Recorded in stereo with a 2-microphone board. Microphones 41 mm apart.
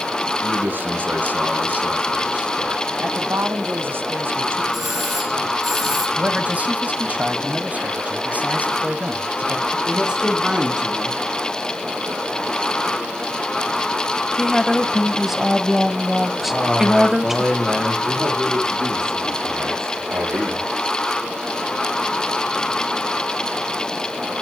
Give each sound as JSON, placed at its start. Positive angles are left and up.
{"t": 0.4, "sound": "a man speaking", "side_deg": -55, "distance_m": 2.5}
{"t": 3.0, "sound": "a woman speaking", "side_deg": -60, "distance_m": 1.7}
{"t": 4.7, "sound": "a doorbell", "side_deg": -5, "distance_m": 6.0}
{"t": 6.2, "sound": "a man speaking", "side_deg": -40, "distance_m": 1.8}
{"t": 9.9, "sound": "a man speaking", "side_deg": -20, "distance_m": 3.0}
{"t": 14.4, "sound": "a woman speaking", "side_deg": -10, "distance_m": 1.8}
{"t": 16.4, "sound": "a man speaking", "side_deg": 0, "distance_m": 6.0}
{"t": 18.0, "sound": "a man speaking", "side_deg": -60, "distance_m": 8.0}